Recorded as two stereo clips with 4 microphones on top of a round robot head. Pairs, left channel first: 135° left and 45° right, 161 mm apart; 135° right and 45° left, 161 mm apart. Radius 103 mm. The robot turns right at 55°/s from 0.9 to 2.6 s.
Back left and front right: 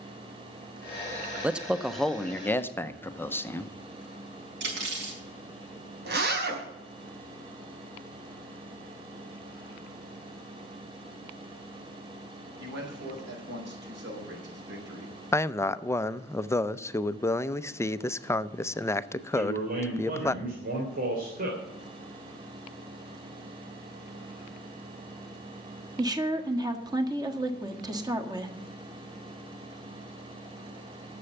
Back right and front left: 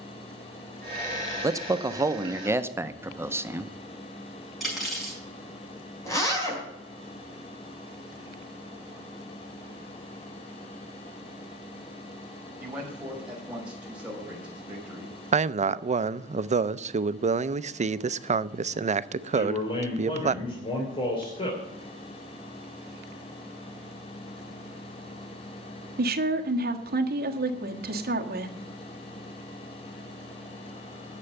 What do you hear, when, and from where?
1.4 s a man speaking: 25° left, 0.8 m; by 3.7 s 85° left, 0.8 m
4.6 s cutlery clinking: 45° right, 5.5 m
6.0 s a zipper: 65° right, 4 m
12.6 s a man speaking: 40° right, 4.5 m
15.3 s a man speaking: 70° left, 0.5 m
19.3 s a man speaking: 80° right, 3 m
26.0 s a woman speaking: 25° left, 1.5 m